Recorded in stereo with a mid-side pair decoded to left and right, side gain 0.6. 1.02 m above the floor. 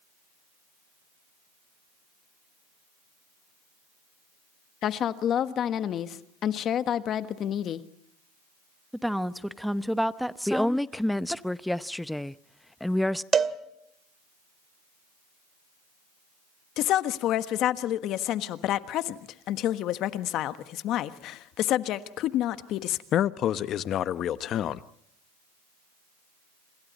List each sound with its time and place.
4.8 s a woman speaking: 50° left, 1.2 m
8.9 s a woman speaking: straight ahead, 1.1 m
10.5 s a woman speaking: 5° left, 0.7 m
13.3 s a cowbell: 40° right, 1.9 m
16.8 s a woman speaking: 60° left, 1.3 m
23.1 s a man speaking: 50° left, 0.9 m